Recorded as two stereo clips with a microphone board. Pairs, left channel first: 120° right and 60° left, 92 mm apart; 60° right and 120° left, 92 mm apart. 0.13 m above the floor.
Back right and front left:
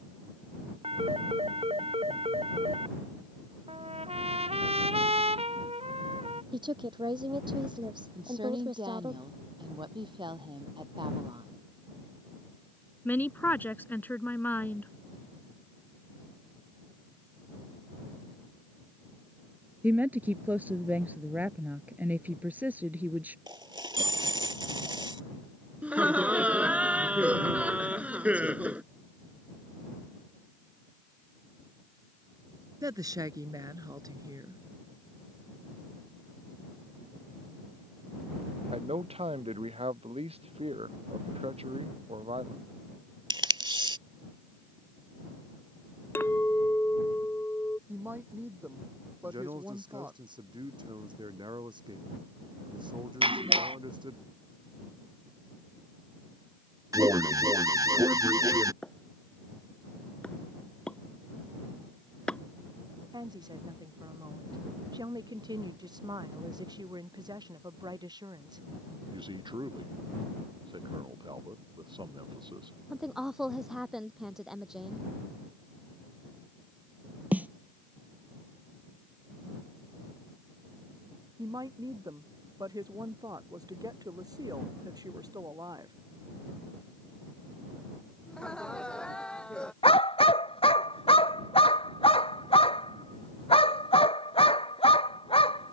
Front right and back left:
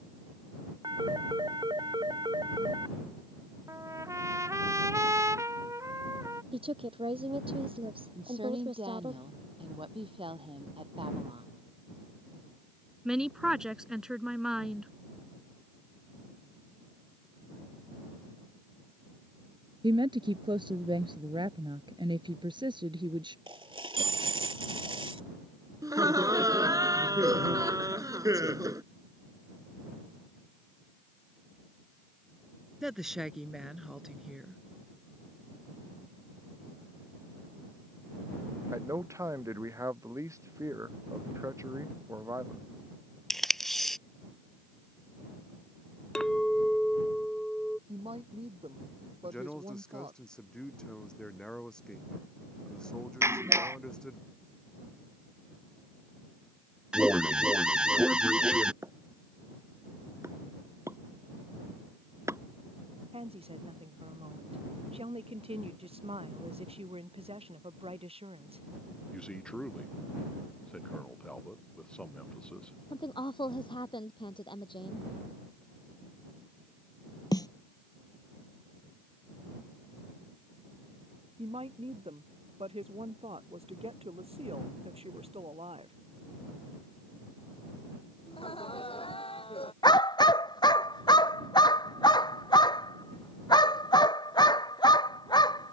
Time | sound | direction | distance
0.8 | a phone ringing | 75° left | ?
3.7 | a trumpet | 60° left | ?
6.5 | a woman speaking | 95° left | ?
8.2 | a woman speaking | 95° left | ?
13.1 | a woman speaking | 165° right | ?
19.8 | a woman speaking | 130° left | ?
23.5 | a dropped coin | 95° left | ?
25.8 | laughter | 125° left | ?
32.8 | a woman speaking | 35° left | ?
38.7 | a man speaking | 60° left | ?
43.3 | tape being pulled | 25° left | ?
46.1 | a clink | 140° right | ?
47.9 | a woman speaking | 130° left | ?
49.2 | a man speaking | 20° left | ?
53.2 | a clap | 60° left | ?
56.9 | an alarm | 45° left | ?
58.8 | a pop | 165° left | ?
63.1 | a woman speaking | 105° left | ?
69.1 | a man speaking | 20° left | ?
72.9 | a woman speaking | 25° right | ?
77.3 | a snare drum | 15° right | ?
81.4 | a woman speaking | 110° left | ?
88.3 | laughter | 40° right | ?
89.8 | a dog barking | 105° right | ?